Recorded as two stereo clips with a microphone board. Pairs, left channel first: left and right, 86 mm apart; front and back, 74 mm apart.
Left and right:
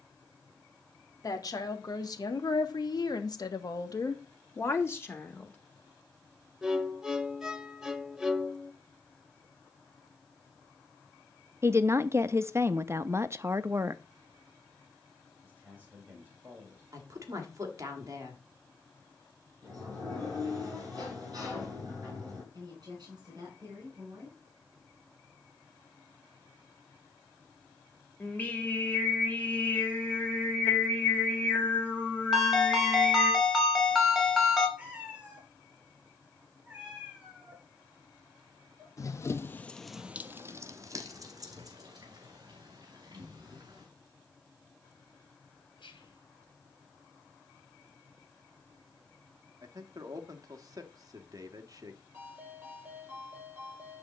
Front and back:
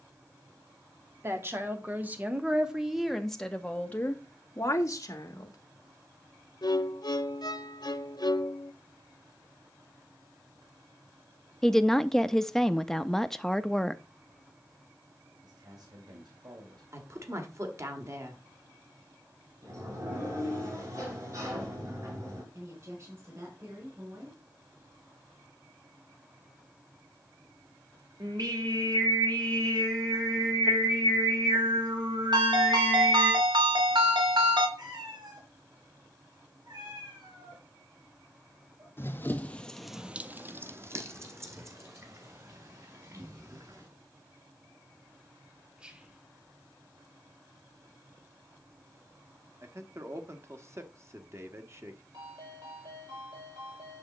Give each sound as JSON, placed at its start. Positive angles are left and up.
{"t": 1.2, "sound": "a woman speaking", "azimuth_deg": 130, "distance_m": 1.9}
{"t": 6.6, "sound": "a violin", "azimuth_deg": -5, "distance_m": 0.9}
{"t": 11.6, "sound": "a woman speaking", "azimuth_deg": -75, "distance_m": 0.6}
{"t": 15.4, "sound": "a man speaking", "azimuth_deg": -160, "distance_m": 3.0}
{"t": 16.9, "sound": "a woman speaking", "azimuth_deg": -135, "distance_m": 2.0}
{"t": 19.6, "sound": "a sliding door", "azimuth_deg": -135, "distance_m": 6.5}
{"t": 22.5, "sound": "a woman speaking", "azimuth_deg": -130, "distance_m": 4.0}
{"t": 28.2, "sound": "singing", "azimuth_deg": 160, "distance_m": 3.0}
{"t": 32.3, "sound": "a ringtone", "azimuth_deg": -175, "distance_m": 4.5}
{"t": 34.8, "sound": "a cat meowing", "azimuth_deg": -165, "distance_m": 5.5}
{"t": 39.0, "sound": "running footsteps", "azimuth_deg": 50, "distance_m": 1.2}
{"t": 45.8, "sound": "whispering", "azimuth_deg": 105, "distance_m": 3.0}
{"t": 49.6, "sound": "a man speaking", "azimuth_deg": -130, "distance_m": 1.3}
{"t": 52.1, "sound": "a ringtone", "azimuth_deg": -155, "distance_m": 8.0}